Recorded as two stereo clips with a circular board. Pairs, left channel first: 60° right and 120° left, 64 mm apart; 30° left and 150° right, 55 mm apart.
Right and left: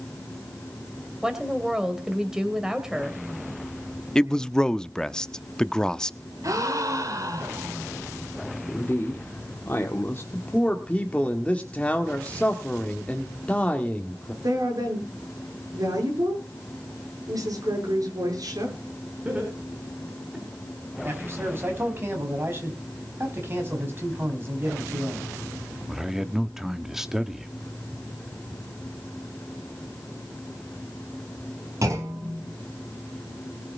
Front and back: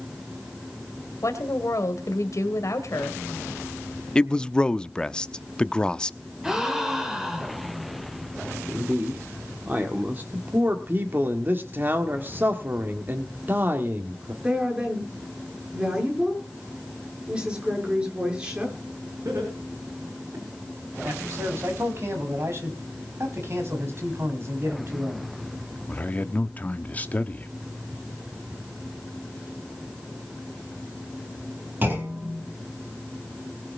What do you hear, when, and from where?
1.2 s a woman speaking: 40° left, 2.5 m
4.2 s a man speaking: 5° right, 0.6 m
6.4 s a gasp: 130° left, 2.5 m
8.7 s a man speaking: 105° right, 1.8 m
10.3 s a man speaking: 120° right, 1.6 m
14.4 s a woman speaking: 140° left, 7.5 m
19.2 s laughter: 170° right, 5 m
21.0 s a man speaking: 170° left, 4.5 m
25.9 s a man speaking: 45° left, 0.7 m
31.8 s a clunk: 155° left, 5.5 m